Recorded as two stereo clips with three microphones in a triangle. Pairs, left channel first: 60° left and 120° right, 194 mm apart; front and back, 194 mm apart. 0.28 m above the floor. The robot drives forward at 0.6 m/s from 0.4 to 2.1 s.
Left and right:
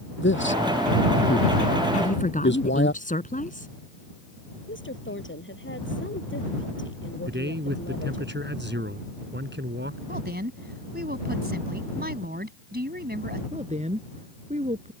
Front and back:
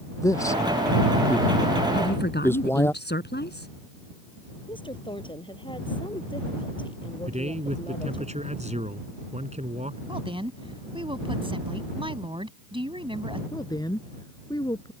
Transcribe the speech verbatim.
This Have you forgotten is why the surplice? Mister Thornton had had some difficulty in working Today, with the temperature at zero, one can walk. Well then, we will put simply, my lord, do you remember a... Well then, we will...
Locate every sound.
0.2 s a man speaking: 75° left; by 2.9 s 80° left
1.9 s a woman speaking: 15° left; by 3.7 s 20° left
4.7 s a woman speaking: 65° left
7.3 s a man speaking: 130° right
10.1 s a woman speaking: 125° right
13.5 s a woman speaking: 70° right